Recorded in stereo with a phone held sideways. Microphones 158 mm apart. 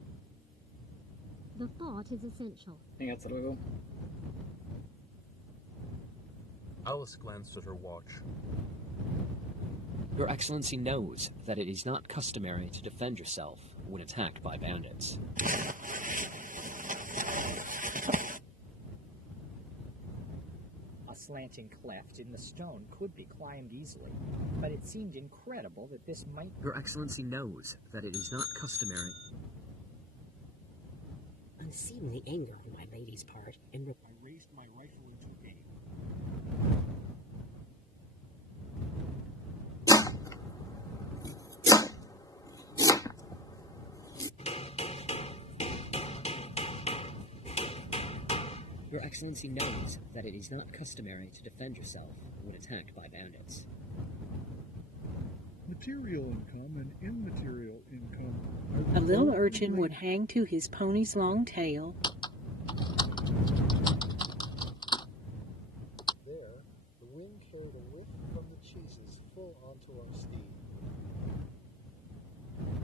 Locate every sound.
1.6 s a woman speaking: 30° right (ahead or behind)
3.0 s a man speaking: 70° left (ahead or behind)
6.8 s a man speaking: 20° left (ahead or behind)
10.2 s a man speaking: 45° right (ahead or behind)
15.4 s crumpling: 60° right (ahead or behind)
21.1 s a man speaking: 65° right (ahead or behind)
26.6 s a man speaking: 15° right (ahead or behind)
28.1 s a bicycle bell: 40° left (ahead or behind)
31.6 s a woman speaking: 80° left
34.0 s a man speaking: 65° right (ahead or behind)
39.9 s chopping: 20° left (ahead or behind)
44.4 s hammering: 45° left (ahead or behind)
48.9 s a man speaking: 50° left (ahead or behind)
55.7 s a man speaking: 70° left (ahead or behind)
59.0 s a woman speaking: 70° right (ahead or behind)
62.0 s typing on a keyboard: 30° left (ahead or behind)
66.2 s a man speaking: 45° left (ahead or behind)